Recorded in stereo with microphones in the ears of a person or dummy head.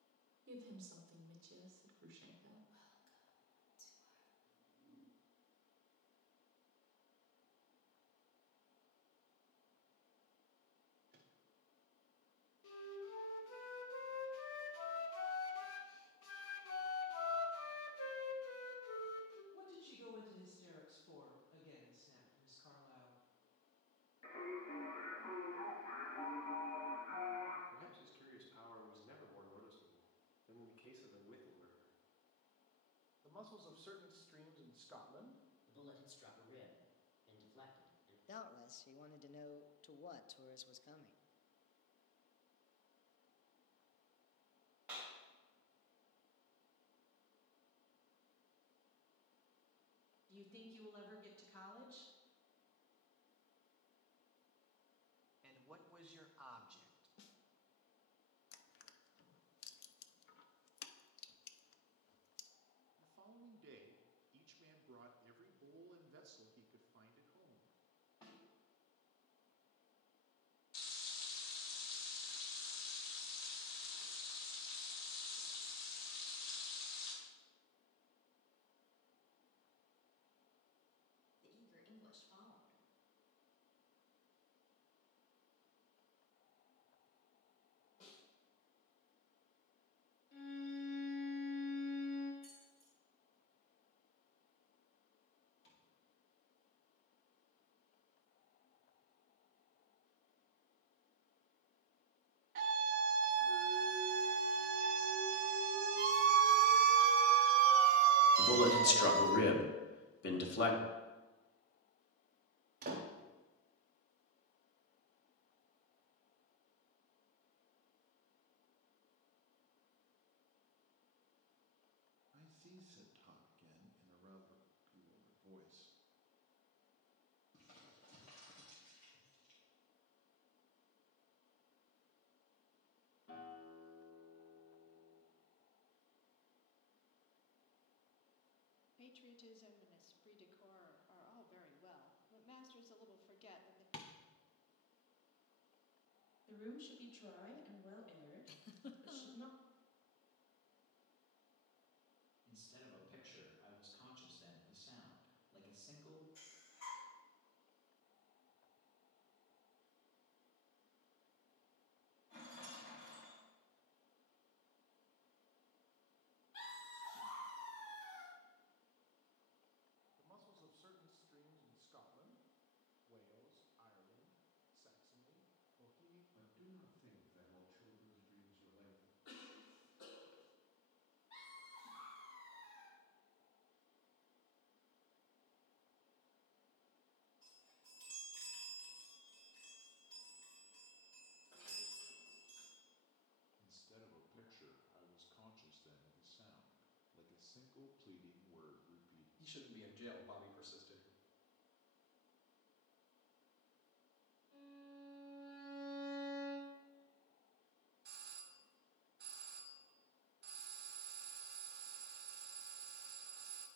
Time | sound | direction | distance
0.5 | a woman speaking | 50° right (ahead or behind) | 1.1 m
2.7 | whispering | 70° left (ahead or behind) | 2 m
4.5 | a whoosh | 55° right (ahead or behind) | 1.0 m
11.1 | a microwave | 40° right (ahead or behind) | 0.6 m
12.6 | a flute | 80° left | 1.3 m
19.5 | a woman speaking | 60° left (ahead or behind) | 1.5 m
24.2 | singing | 35° left (ahead or behind) | 2.5 m
27.7 | a man speaking | 35° left (ahead or behind) | 1.9 m
33.2 | a man speaking | centre (ahead or behind) | 0.6 m
35.7 | a man speaking | 35° left (ahead or behind) | 3.5 m
38.3 | a man speaking | 45° left (ahead or behind) | 0.5 m
44.9 | a clap | 10° right (ahead or behind) | 2.0 m
50.3 | a woman speaking | 10° left (ahead or behind) | 1.7 m
55.4 | a man speaking | 5° right (ahead or behind) | 0.8 m
57.2 | a snare drum | 60° left (ahead or behind) | 0.7 m
58.5 | crushing | 60° left (ahead or behind) | 0.6 m
63.0 | a man speaking | 55° right (ahead or behind) | 0.6 m
68.2 | a snare drum | 15° left (ahead or behind) | 3 m
70.7 | frying | 55° left (ahead or behind) | 2.5 m
81.4 | a woman speaking | 65° left (ahead or behind) | 3.5 m
88.0 | a snare drum | 40° left (ahead or behind) | 2 m
90.3 | a violin | 50° left (ahead or behind) | 1.7 m
92.4 | keys jangling | 40° left (ahead or behind) | 1.1 m
95.7 | tapping | 45° left (ahead or behind) | 1.5 m
102.5 | a scream | 50° right (ahead or behind) | 0.7 m
108.4 | a man speaking | 60° left (ahead or behind) | 1.8 m
112.8 | a door slam | 30° right (ahead or behind) | 0.8 m
122.3 | a man speaking | 35° right (ahead or behind) | 0.8 m
127.5 | crumpling | 35° left (ahead or behind) | 1.9 m
133.3 | a guitar | 65° left (ahead or behind) | 3 m
139.0 | a woman speaking | 30° left (ahead or behind) | 0.8 m
143.9 | tapping | 25° left (ahead or behind) | 0.5 m
146.5 | a woman speaking | 45° left (ahead or behind) | 3 m
148.5 | a giggle | 50° left (ahead or behind) | 0.7 m
152.4 | a man speaking | 30° left (ahead or behind) | 3 m
156.3 | breathing | 80° left | 3 m
162.3 | a rattle | 35° left (ahead or behind) | 3 m
166.5 | laughter | 40° left (ahead or behind) | 3.5 m
170.2 | a man speaking | 15° right (ahead or behind) | 1.0 m
176.3 | a man speaking | 45° left (ahead or behind) | 3 m
179.2 | a cough | 75° left (ahead or behind) | 1.2 m
181.3 | laughter | 35° left (ahead or behind) | 2 m
187.4 | a chime | 20° left (ahead or behind) | 2.5 m
193.6 | a man speaking | 20° left (ahead or behind) | 0.7 m
199.4 | a man speaking | 80° left | 2.5 m
204.5 | a violin | 65° left (ahead or behind) | 2.5 m
208.1 | a doorbell | 40° right (ahead or behind) | 0.7 m